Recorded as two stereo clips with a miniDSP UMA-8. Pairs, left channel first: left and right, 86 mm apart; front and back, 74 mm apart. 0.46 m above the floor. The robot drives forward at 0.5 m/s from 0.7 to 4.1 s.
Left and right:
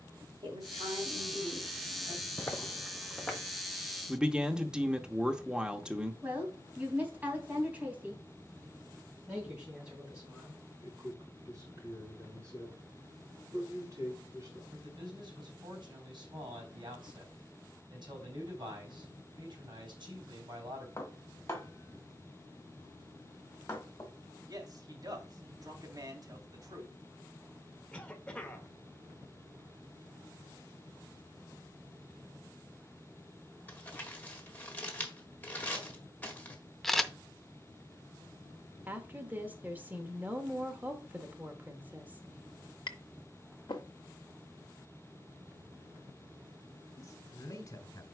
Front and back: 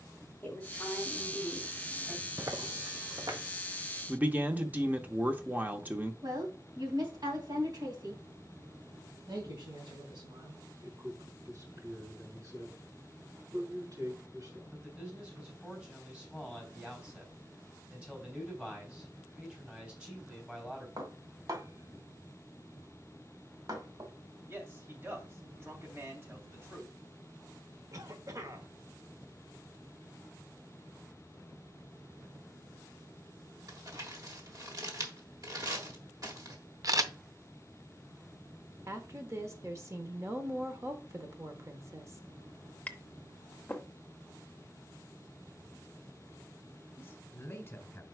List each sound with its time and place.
0.4 s a woman speaking: 60° right, 3.5 m; by 2.3 s 75° right, 3 m
2.4 s footsteps: 145° left, 0.7 m; by 3.4 s 175° left, 1.8 m
4.1 s a man speaking: 155° right, 0.7 m
6.2 s a woman speaking: 160° right, 3 m
9.3 s a man speaking: 160° right, 3 m
10.8 s a man speaking: 145° right, 4.5 m
14.7 s a man speaking: 100° right, 3.5 m
21.0 s dishes clattering: 150° left, 1.6 m
24.5 s a man speaking: 125° right, 2.5 m
27.9 s a cough: 165° left, 1.3 m
33.7 s crumpling: 160° left, 1.6 m
36.8 s a camera shutter: 175° left, 0.6 m
38.9 s a woman speaking: 150° right, 1.1 m
42.9 s tapping: 70° left, 0.6 m
47.0 s a man speaking: 55° left, 1.3 m